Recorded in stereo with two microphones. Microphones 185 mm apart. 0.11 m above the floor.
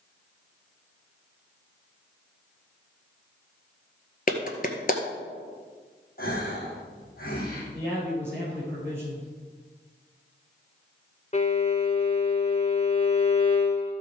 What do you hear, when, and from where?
4.3 s a clap: 50° left (ahead or behind), 1.6 m
6.2 s a gasp: 50° left (ahead or behind), 3 m
7.7 s a man speaking: 10° left (ahead or behind), 5 m
11.3 s a violin: 35° left (ahead or behind), 1.8 m